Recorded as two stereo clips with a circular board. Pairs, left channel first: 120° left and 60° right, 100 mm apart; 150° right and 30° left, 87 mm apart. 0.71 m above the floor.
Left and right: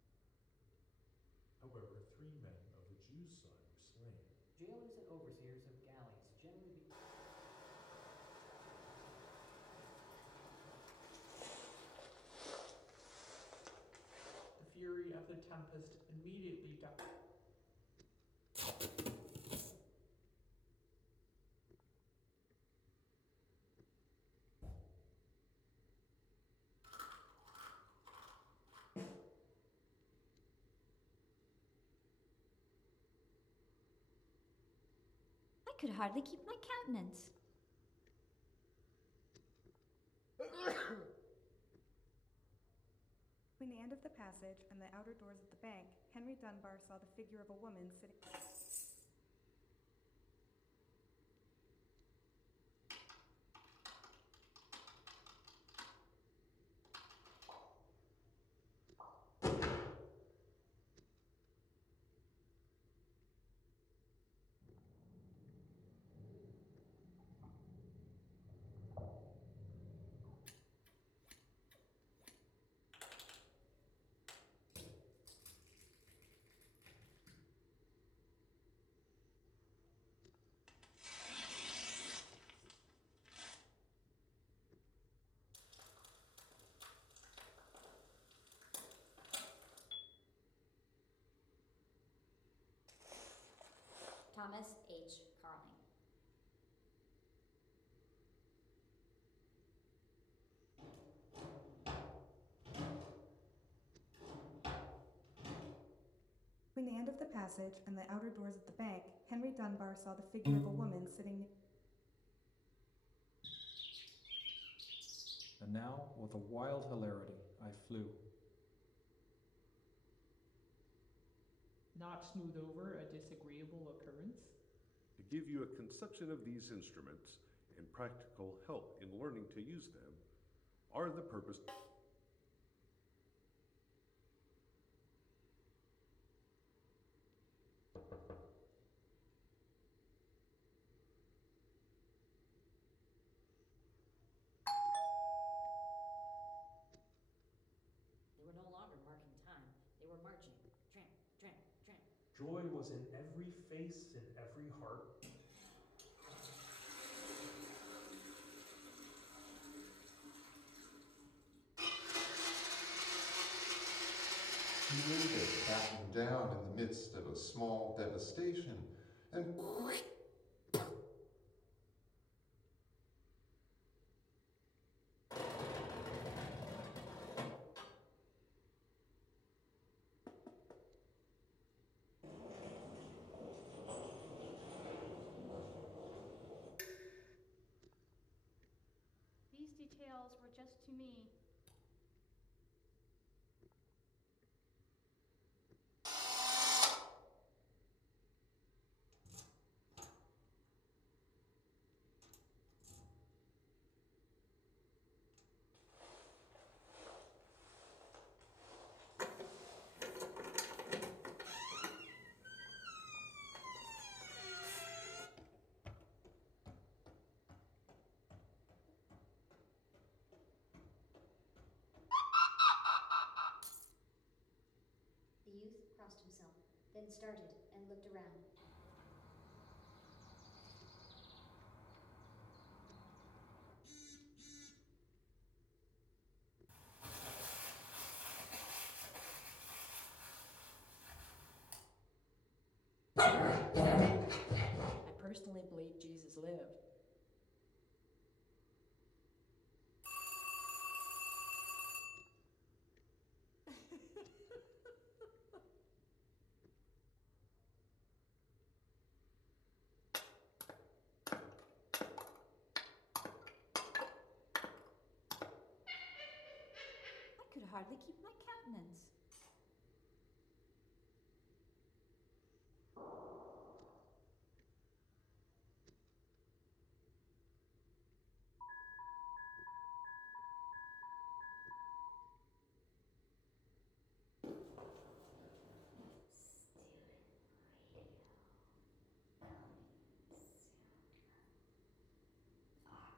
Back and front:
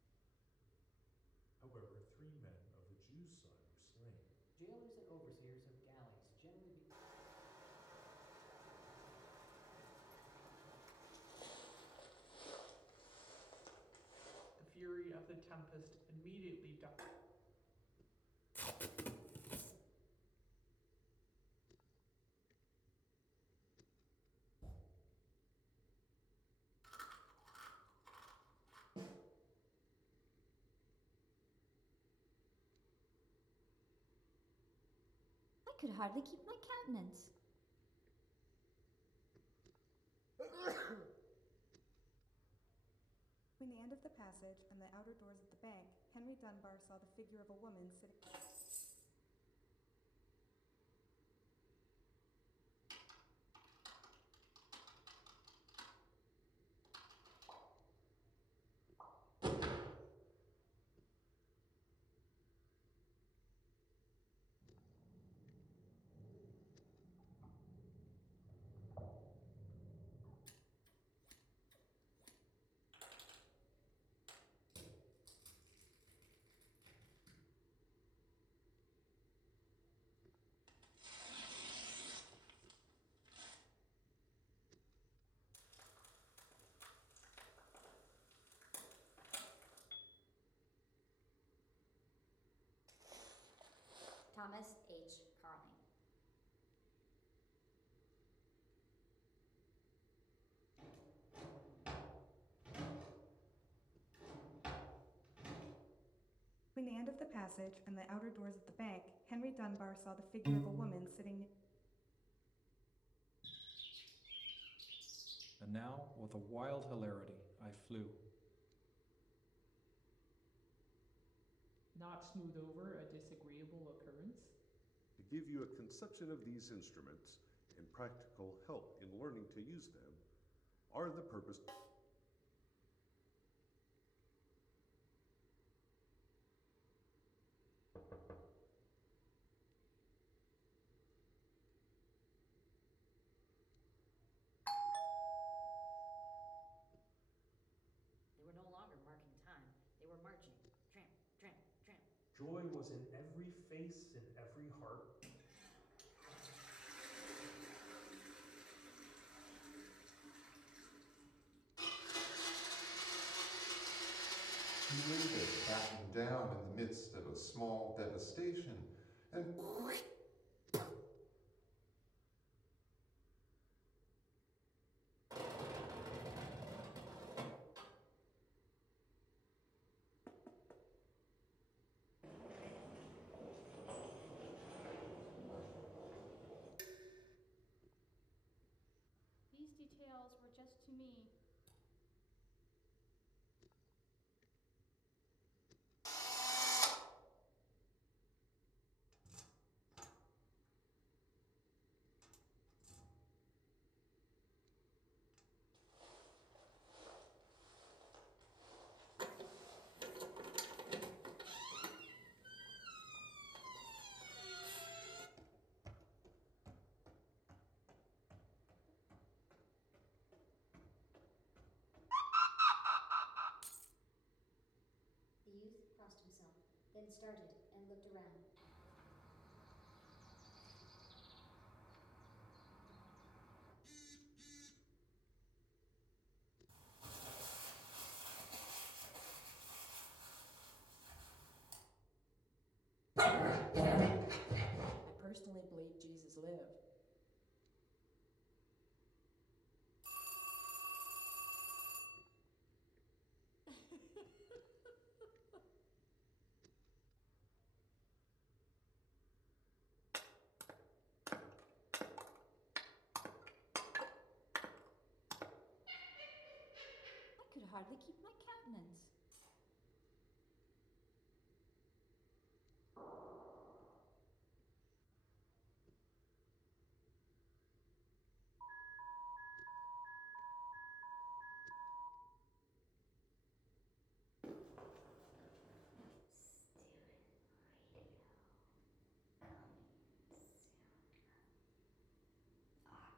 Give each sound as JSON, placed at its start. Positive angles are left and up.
{"t": 1.6, "sound": "a man speaking", "azimuth_deg": 155, "distance_m": 4.0}
{"t": 4.6, "sound": "a man speaking", "azimuth_deg": -115, "distance_m": 3.5}
{"t": 6.9, "sound": "crushing", "azimuth_deg": 80, "distance_m": 5.5}
{"t": 11.0, "sound": "footsteps", "azimuth_deg": 165, "distance_m": 1.2}
{"t": 14.6, "sound": "a woman speaking", "azimuth_deg": 105, "distance_m": 3.5}
{"t": 17.0, "sound": "boiling", "azimuth_deg": -25, "distance_m": 6.0}
{"t": 18.6, "sound": "tape being pulled", "azimuth_deg": -80, "distance_m": 0.8}
{"t": 24.6, "sound": "a toilet flushing", "azimuth_deg": -125, "distance_m": 4.0}
{"t": 26.8, "sound": "chewing", "azimuth_deg": -65, "distance_m": 2.5}
{"t": 29.0, "sound": "a snare drum", "azimuth_deg": 55, "distance_m": 4.5}
{"t": 35.7, "sound": "a woman speaking", "azimuth_deg": 40, "distance_m": 0.7}
{"t": 40.4, "sound": "a sneeze", "azimuth_deg": 45, "distance_m": 0.8}
{"t": 43.6, "sound": "a woman speaking", "azimuth_deg": -165, "distance_m": 0.7}
{"t": 48.2, "sound": "keys jangling", "azimuth_deg": 5, "distance_m": 1.5}
{"t": 52.9, "sound": "typing on a keyboard", "azimuth_deg": 0, "distance_m": 2.5}
{"t": 57.5, "sound": "a pop", "azimuth_deg": -55, "distance_m": 4.5}
{"t": 59.4, "sound": "a whoosh", "azimuth_deg": 65, "distance_m": 1.2}
{"t": 64.6, "sound": "breathing", "azimuth_deg": -95, "distance_m": 5.5}
{"t": 70.5, "sound": "scissors", "azimuth_deg": -135, "distance_m": 1.7}
{"t": 72.9, "sound": "tapping", "azimuth_deg": 30, "distance_m": 5.5}
{"t": 74.7, "sound": "crushing", "azimuth_deg": -5, "distance_m": 6.5}
{"t": 80.7, "sound": "tearing paper", "azimuth_deg": 25, "distance_m": 1.4}
{"t": 85.5, "sound": "frying", "azimuth_deg": -85, "distance_m": 6.0}
{"t": 89.9, "sound": "a piano", "azimuth_deg": 155, "distance_m": 0.8}
{"t": 92.9, "sound": "footsteps", "azimuth_deg": -10, "distance_m": 1.0}
{"t": 94.3, "sound": "a woman speaking", "azimuth_deg": 155, "distance_m": 1.9}
{"t": 100.8, "sound": "a drawer", "azimuth_deg": -45, "distance_m": 6.5}
{"t": 106.8, "sound": "a woman speaking", "azimuth_deg": -80, "distance_m": 0.9}
{"t": 110.5, "sound": "a piano", "azimuth_deg": -50, "distance_m": 1.0}
{"t": 113.4, "sound": "a bird", "azimuth_deg": -20, "distance_m": 4.5}
{"t": 115.6, "sound": "a man speaking", "azimuth_deg": 115, "distance_m": 0.9}
{"t": 122.0, "sound": "a woman speaking", "azimuth_deg": 5, "distance_m": 1.0}
{"t": 125.2, "sound": "a man speaking", "azimuth_deg": -120, "distance_m": 0.8}
{"t": 131.7, "sound": "a snare drum", "azimuth_deg": -170, "distance_m": 1.2}
{"t": 137.9, "sound": "knocking", "azimuth_deg": 155, "distance_m": 1.6}
{"t": 144.7, "sound": "a doorbell", "azimuth_deg": 165, "distance_m": 1.7}
{"t": 148.4, "sound": "a man speaking", "azimuth_deg": -40, "distance_m": 1.7}
{"t": 152.3, "sound": "a man speaking", "azimuth_deg": 165, "distance_m": 4.0}
{"t": 155.2, "sound": "a toilet flushing", "azimuth_deg": -50, "distance_m": 2.0}
{"t": 161.8, "sound": "a blender", "azimuth_deg": -110, "distance_m": 2.5}
{"t": 164.9, "sound": "a man speaking", "azimuth_deg": 155, "distance_m": 3.0}
{"t": 169.6, "sound": "throat clearing", "azimuth_deg": 80, "distance_m": 0.8}
{"t": 175.3, "sound": "a rattle", "azimuth_deg": 70, "distance_m": 3.5}
{"t": 180.3, "sound": "knocking", "azimuth_deg": 150, "distance_m": 1.3}
{"t": 182.2, "sound": "footsteps", "azimuth_deg": -45, "distance_m": 3.0}
{"t": 186.8, "sound": "dishes clattering", "azimuth_deg": 45, "distance_m": 0.8}
{"t": 189.5, "sound": "a woman speaking", "azimuth_deg": -160, "distance_m": 1.2}
{"t": 191.7, "sound": "a camera shutter", "azimuth_deg": 20, "distance_m": 3.0}
{"t": 196.1, "sound": "a drill", "azimuth_deg": -105, "distance_m": 1.5}
{"t": 199.1, "sound": "a cupboard door", "azimuth_deg": -50, "distance_m": 1.0}
{"t": 205.7, "sound": "footsteps", "azimuth_deg": 10, "distance_m": 6.5}
{"t": 209.2, "sound": "a squeak", "azimuth_deg": 5, "distance_m": 0.9}
{"t": 215.4, "sound": "running footsteps", "azimuth_deg": 10, "distance_m": 0.8}
{"t": 222.1, "sound": "a scream", "azimuth_deg": 90, "distance_m": 1.1}
{"t": 223.6, "sound": "keys jangling", "azimuth_deg": -60, "distance_m": 0.5}
{"t": 225.4, "sound": "a woman speaking", "azimuth_deg": -160, "distance_m": 4.0}
{"t": 228.6, "sound": "a bird", "azimuth_deg": 125, "distance_m": 4.5}
{"t": 233.8, "sound": "a phone buzzing", "azimuth_deg": 125, "distance_m": 2.0}
{"t": 236.7, "sound": "crumpling", "azimuth_deg": 15, "distance_m": 3.0}
{"t": 243.2, "sound": "a dog barking", "azimuth_deg": 75, "distance_m": 3.5}
{"t": 245.1, "sound": "a woman speaking", "azimuth_deg": 15, "distance_m": 1.2}
{"t": 250.0, "sound": "a phone ringing", "azimuth_deg": 50, "distance_m": 5.0}
{"t": 253.7, "sound": "a giggle", "azimuth_deg": 175, "distance_m": 0.9}
{"t": 260.1, "sound": "chopping", "azimuth_deg": 80, "distance_m": 0.9}
{"t": 265.9, "sound": "laughter", "azimuth_deg": 40, "distance_m": 4.0}
{"t": 267.4, "sound": "a woman speaking", "azimuth_deg": 175, "distance_m": 1.0}
{"t": 269.3, "sound": "cutlery clinking", "azimuth_deg": 40, "distance_m": 4.5}
{"t": 273.0, "sound": "an explosion", "azimuth_deg": -70, "distance_m": 5.5}
{"t": 278.6, "sound": "an alarm", "azimuth_deg": 70, "distance_m": 4.5}
{"t": 284.4, "sound": "running footsteps", "azimuth_deg": -45, "distance_m": 5.0}
{"t": 286.3, "sound": "whispering", "azimuth_deg": -55, "distance_m": 6.5}